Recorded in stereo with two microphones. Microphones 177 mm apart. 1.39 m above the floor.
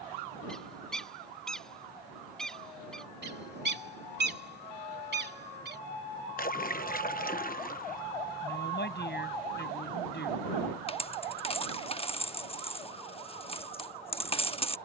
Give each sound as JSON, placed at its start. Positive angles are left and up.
{"t": 0.5, "sound": "a bird", "side_deg": 5}
{"t": 3.2, "sound": "a bird", "side_deg": -80}
{"t": 6.4, "sound": "a splash", "side_deg": 55}
{"t": 8.4, "sound": "a woman speaking", "side_deg": 90}
{"t": 10.9, "sound": "a dropped coin", "side_deg": 35}